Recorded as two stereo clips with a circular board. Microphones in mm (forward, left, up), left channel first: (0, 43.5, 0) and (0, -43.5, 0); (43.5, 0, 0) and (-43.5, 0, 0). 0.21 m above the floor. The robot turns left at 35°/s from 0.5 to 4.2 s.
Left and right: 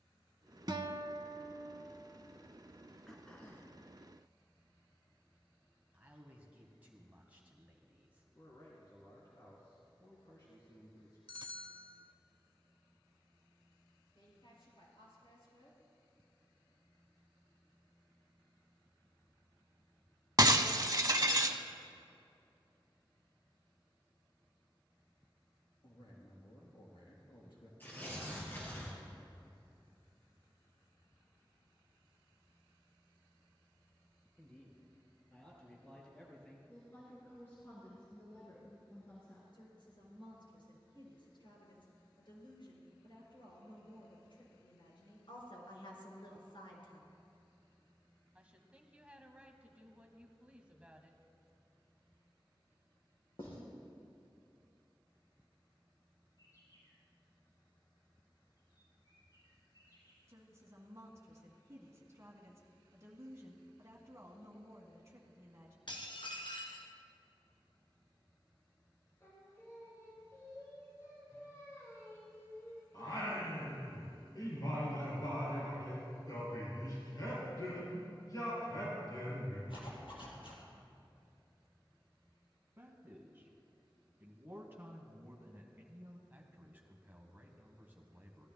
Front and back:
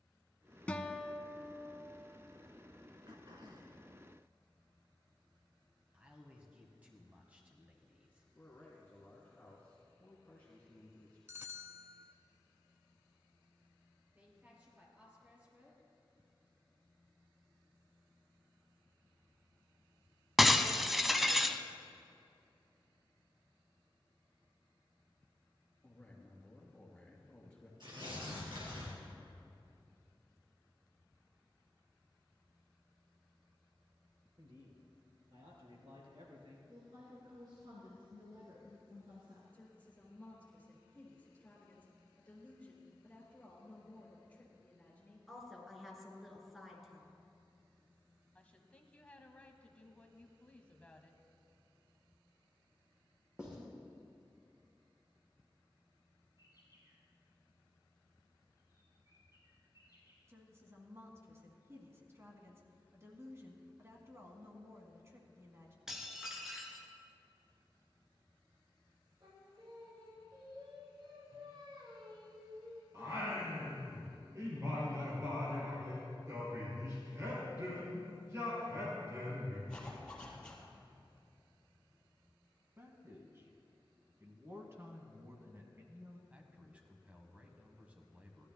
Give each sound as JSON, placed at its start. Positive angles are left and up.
{"t": 0.7, "sound": "a guitar", "azimuth_deg": -70, "distance_m": 0.7}
{"t": 3.1, "sound": "throat clearing", "azimuth_deg": 175, "distance_m": 1.3}
{"t": 5.9, "sound": "a man speaking", "azimuth_deg": -135, "distance_m": 1.1}
{"t": 8.3, "sound": "a man speaking", "azimuth_deg": 70, "distance_m": 1.9}
{"t": 11.3, "sound": "a bell", "azimuth_deg": -120, "distance_m": 0.6}
{"t": 14.2, "sound": "a woman speaking", "azimuth_deg": 110, "distance_m": 4.0}
{"t": 20.4, "sound": "breaking glass", "azimuth_deg": -90, "distance_m": 0.6}
{"t": 25.8, "sound": "a man speaking", "azimuth_deg": 80, "distance_m": 3.0}
{"t": 27.8, "sound": "tearing paper", "azimuth_deg": 155, "distance_m": 3.0}
{"t": 34.4, "sound": "a man speaking", "azimuth_deg": 170, "distance_m": 3.5}
{"t": 36.7, "sound": "a woman speaking", "azimuth_deg": 150, "distance_m": 2.5}
{"t": 39.5, "sound": "a woman speaking", "azimuth_deg": 75, "distance_m": 4.0}
{"t": 45.3, "sound": "a woman speaking", "azimuth_deg": 90, "distance_m": 2.5}
{"t": 48.4, "sound": "a woman speaking", "azimuth_deg": -40, "distance_m": 1.0}
{"t": 53.4, "sound": "writing", "azimuth_deg": 100, "distance_m": 5.0}
{"t": 56.4, "sound": "a bird", "azimuth_deg": 125, "distance_m": 5.0}
{"t": 60.3, "sound": "a woman speaking", "azimuth_deg": -135, "distance_m": 1.9}
{"t": 65.9, "sound": "dishes clattering", "azimuth_deg": 95, "distance_m": 1.7}
{"t": 69.2, "sound": "singing", "azimuth_deg": 145, "distance_m": 3.5}
{"t": 72.9, "sound": "singing", "azimuth_deg": 125, "distance_m": 5.0}
{"t": 79.7, "sound": "a zipper", "azimuth_deg": 80, "distance_m": 3.5}
{"t": 82.8, "sound": "a man speaking", "azimuth_deg": -140, "distance_m": 1.7}
{"t": 86.3, "sound": "a man speaking", "azimuth_deg": -125, "distance_m": 1.3}